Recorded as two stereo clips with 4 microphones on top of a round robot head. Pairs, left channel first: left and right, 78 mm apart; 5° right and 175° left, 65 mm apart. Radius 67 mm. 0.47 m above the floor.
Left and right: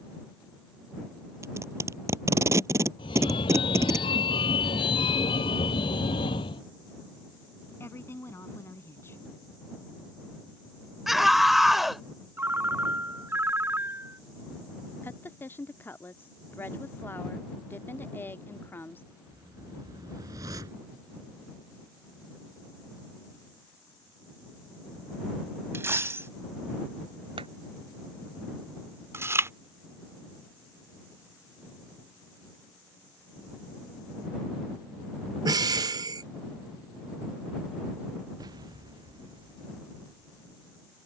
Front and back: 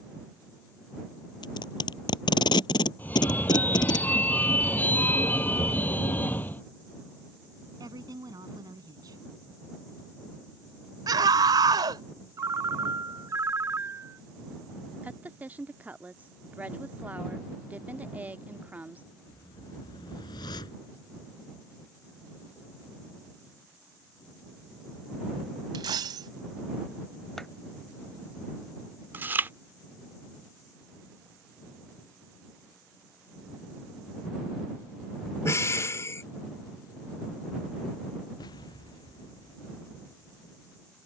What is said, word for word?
Everything went off without a hitch. Ah! Cut the fish into cutlets, dredge with flour, dip into egg and crumbs.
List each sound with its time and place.
1.4 s tape being pulled: 30° right
3.0 s a phone ringing: 55° left
7.8 s a woman speaking: 150° left
11.1 s a scream: straight behind
12.4 s a ringtone: 150° right
15.0 s a woman speaking: 130° left
19.3 s a whoosh: 35° right
25.7 s a dropped coin: 150° right
27.4 s scissors: 95° right
29.1 s chewing: 135° right
35.5 s breathing: 55° right
38.4 s an explosion: 40° right